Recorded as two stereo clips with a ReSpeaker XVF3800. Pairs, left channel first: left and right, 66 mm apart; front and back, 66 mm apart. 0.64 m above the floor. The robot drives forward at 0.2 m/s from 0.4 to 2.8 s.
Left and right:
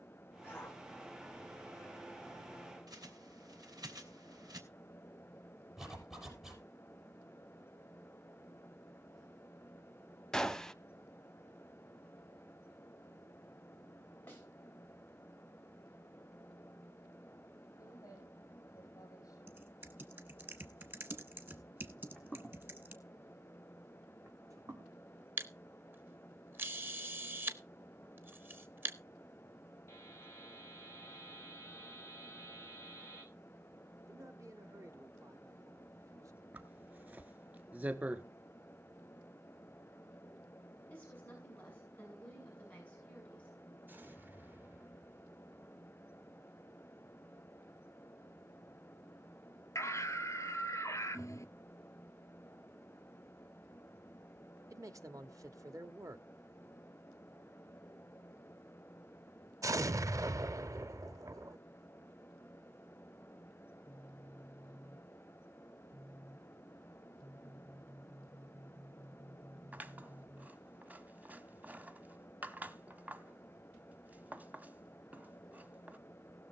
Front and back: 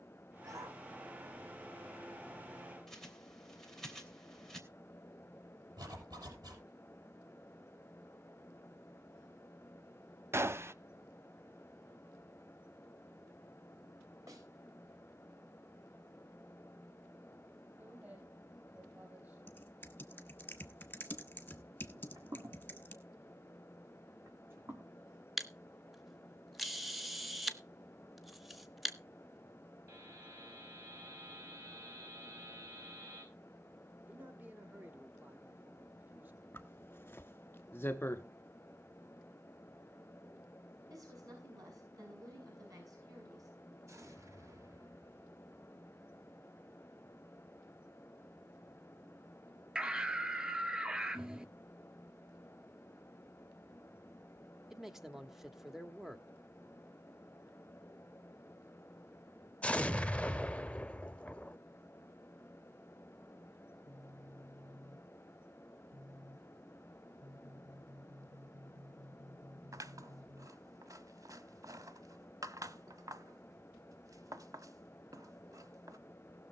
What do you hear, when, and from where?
0.4 s a shout: 150° left, 5 m
2.9 s a bird: 85° right, 3 m
5.8 s a zipper: 175° right, 6.5 m
10.3 s a gunshot: 170° left, 0.6 m
14.3 s a snare drum: 150° left, 4 m
17.8 s a woman speaking: 120° left, 4.5 m
19.5 s typing on a keyboard: 50° right, 1.5 m
21.9 s footsteps: 175° right, 4 m; by 24.9 s 115° right, 3 m
25.4 s a camera shutter: 90° right, 1.2 m
29.9 s a buzzer: 140° left, 5 m
34.1 s a man speaking: 120° right, 1.9 m
36.5 s a zipper: 40° right, 1.3 m
40.9 s a woman speaking: 155° left, 6.5 m
43.9 s an explosion: 145° right, 2.5 m
49.8 s a scream: 110° left, 1.6 m
54.7 s a man speaking: 95° right, 1.1 m
59.6 s an explosion: 70° right, 0.5 m
63.6 s a phone buzzing: 135° right, 2.5 m
69.7 s scissors: 155° right, 1.0 m